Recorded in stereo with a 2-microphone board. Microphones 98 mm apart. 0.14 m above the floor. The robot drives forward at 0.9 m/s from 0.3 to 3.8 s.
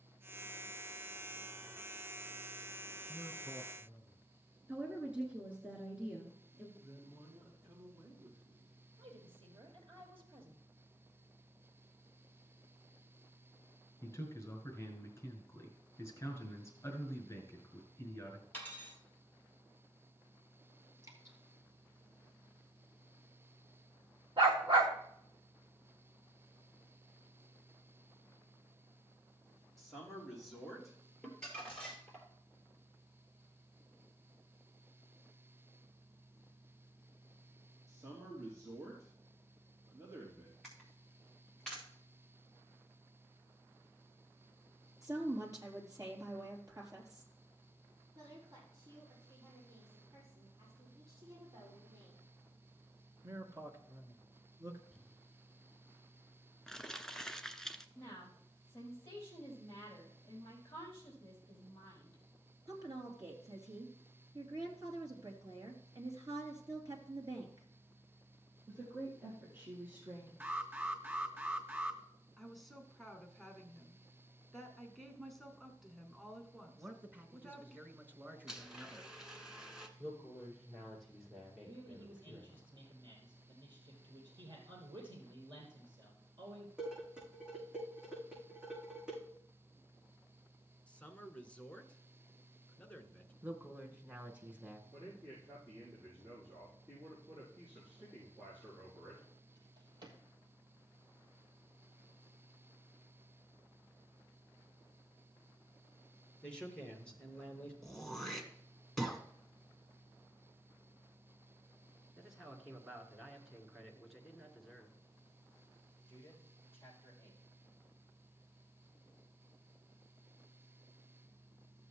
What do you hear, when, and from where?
3.1 s a man speaking: 25° left (ahead or behind), 1.4 m; by 4.2 s 30° left (ahead or behind), 1.3 m
4.7 s a woman speaking: 10° right (ahead or behind), 1.7 m
6.8 s a woman speaking: 25° right (ahead or behind), 2.5 m
9.0 s a woman speaking: 60° right (ahead or behind), 2.5 m
14.0 s a man speaking: 30° left (ahead or behind), 1.9 m
18.5 s cutlery clinking: 20° left (ahead or behind), 2.5 m
21.0 s dripping: 35° right (ahead or behind), 2.5 m
24.4 s a dog barking: 55° right (ahead or behind), 3 m
29.8 s a man speaking: centre (ahead or behind), 5.5 m
31.2 s crumpling: 10° left (ahead or behind), 3.5 m
37.9 s a man speaking: 35° right (ahead or behind), 2.5 m
40.6 s a camera shutter: 5° left (ahead or behind), 4 m
45.0 s a woman speaking: 40° right (ahead or behind), 3.5 m
48.1 s a woman speaking: 40° right (ahead or behind), 6 m
53.2 s a man speaking: 30° right (ahead or behind), 1.9 m
54.9 s crumpling: 5° left (ahead or behind), 0.7 m
58.0 s a woman speaking: 25° left (ahead or behind), 4.5 m
62.7 s a woman speaking: 40° right (ahead or behind), 3 m
68.7 s a woman speaking: 20° right (ahead or behind), 3.5 m
70.4 s an alarm: 25° right (ahead or behind), 2 m
72.4 s a woman speaking: centre (ahead or behind), 1.2 m
76.8 s a man speaking: 20° right (ahead or behind), 1.2 m
78.5 s a blender: 5° right (ahead or behind), 1.4 m
80.0 s a woman speaking: centre (ahead or behind), 6.5 m
81.7 s a man speaking: 50° right (ahead or behind), 3.5 m
86.8 s dishes clattering: 10° right (ahead or behind), 6.5 m
90.9 s a man speaking: 10° left (ahead or behind), 1.2 m
93.4 s a woman speaking: 15° right (ahead or behind), 1.1 m
94.9 s a man speaking: 15° right (ahead or behind), 5.5 m
99.5 s a drawer: 45° right (ahead or behind), 2 m
106.4 s a man speaking: 10° left (ahead or behind), 2.5 m
107.8 s throat clearing: centre (ahead or behind), 1.7 m
112.2 s a man speaking: 5° right (ahead or behind), 2 m
116.1 s a man speaking: 20° left (ahead or behind), 6 m